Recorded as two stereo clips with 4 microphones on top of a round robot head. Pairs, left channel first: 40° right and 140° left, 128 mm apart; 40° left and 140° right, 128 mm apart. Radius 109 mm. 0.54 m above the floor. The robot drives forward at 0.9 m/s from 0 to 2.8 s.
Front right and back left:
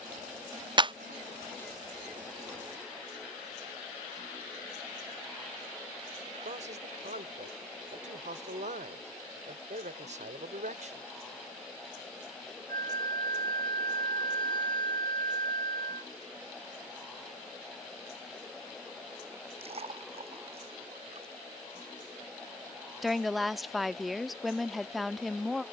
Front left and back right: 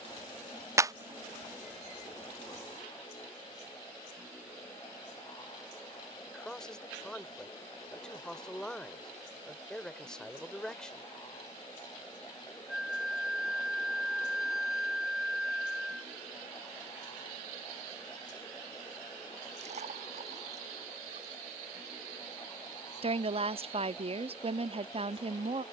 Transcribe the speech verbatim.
Crosses the conflict between hostile lines of irreconcilable direction. During the last five years, women had found him more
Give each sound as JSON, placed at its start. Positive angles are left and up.
{"t": 0.8, "sound": "a clap", "azimuth_deg": 165}
{"t": 6.3, "sound": "a man speaking", "azimuth_deg": 125}
{"t": 12.7, "sound": "a flute", "azimuth_deg": 130}
{"t": 19.6, "sound": "a splash", "azimuth_deg": -175}
{"t": 23.0, "sound": "a woman speaking", "azimuth_deg": -130}